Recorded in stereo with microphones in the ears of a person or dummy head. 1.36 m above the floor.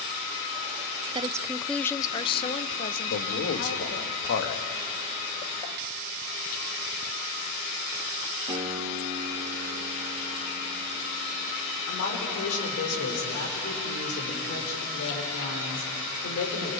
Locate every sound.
1.1 s a woman speaking: 25° right (ahead or behind), 0.7 m; by 4.1 s 50° left (ahead or behind), 1.9 m
3.1 s a man speaking: 70° left (ahead or behind), 1.9 m
8.5 s a guitar: 15° right (ahead or behind), 3 m
11.9 s a woman speaking: 75° left (ahead or behind), 5.5 m